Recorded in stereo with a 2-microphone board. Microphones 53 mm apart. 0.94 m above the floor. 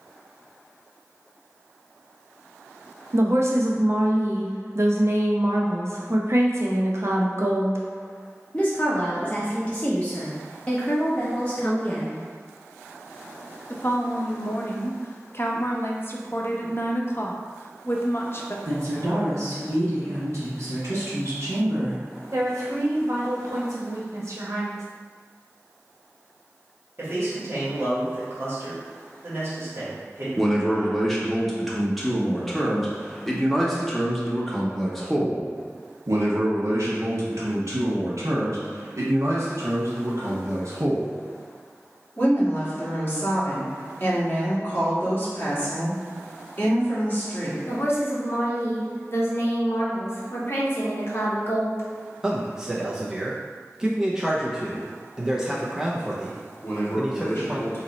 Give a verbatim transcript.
The horses of Marly, those neighing marbles, were prancing in a cloud of gold. Miss Carlyle is asking to see you, sir, and Colonel Bethel's come in. The following morning, Count Marlanx reported at nine o'clock, with much but and Sir Doris leading him to Sir Tristram's chamber. There are three vital points of weakness, Your Highness. If these contain well within cluster, the nest is dead. Whenever a relation holds between two or more terms, it unites the terms into a complex whole. Whenever a relation holds between two or more terms, it unites the terms into a complex whole. Women left the room sobbing, and men called those passing in from the street. The horses of Marly, those neighing marbles, were prancing in a cloud of gold. Come, said Elzevir, give me a charge or two, and there's half a crown for thee. Whenever a relation holds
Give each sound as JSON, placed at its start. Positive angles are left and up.
{"t": 3.1, "sound": "a woman speaking", "side_deg": -55, "distance_m": 0.6}
{"t": 8.5, "sound": "a woman speaking", "side_deg": 25, "distance_m": 0.6}
{"t": 13.7, "sound": "a woman speaking", "side_deg": 45, "distance_m": 0.6}
{"t": 18.6, "sound": "a woman speaking", "side_deg": -60, "distance_m": 1.6}
{"t": 22.3, "sound": "a woman speaking", "side_deg": -70, "distance_m": 1.0}
{"t": 27.0, "sound": "a man speaking", "side_deg": -45, "distance_m": 1.7}
{"t": 30.4, "sound": "a man speaking", "side_deg": 0, "distance_m": 0.6}
{"t": 36.1, "sound": "a man speaking", "side_deg": -65, "distance_m": 1.2}
{"t": 42.2, "sound": "a woman speaking", "side_deg": 35, "distance_m": 1.4}
{"t": 47.6, "sound": "a woman speaking", "side_deg": 50, "distance_m": 0.9}
{"t": 52.2, "sound": "a man speaking", "side_deg": -10, "distance_m": 0.5}
{"t": 56.6, "sound": "a man speaking", "side_deg": 50, "distance_m": 1.2}